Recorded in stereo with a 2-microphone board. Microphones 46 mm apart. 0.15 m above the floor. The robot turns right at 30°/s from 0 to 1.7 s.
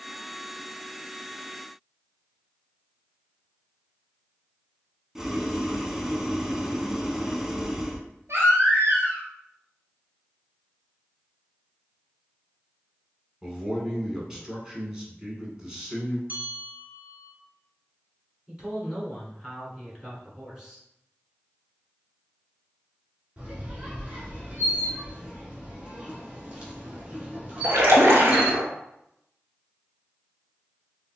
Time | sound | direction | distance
5.2 | boiling | 10° right (ahead or behind) | 0.6 m
8.3 | a baby crying | 70° right (ahead or behind) | 1.2 m
13.4 | a man speaking | 15° right (ahead or behind) | 1.4 m
16.3 | a bell | 35° right (ahead or behind) | 1.3 m
18.5 | a man speaking | 10° right (ahead or behind) | 2 m
23.4 | a squeak | 30° right (ahead or behind) | 1.5 m
27.6 | a splash | 65° right (ahead or behind) | 1.2 m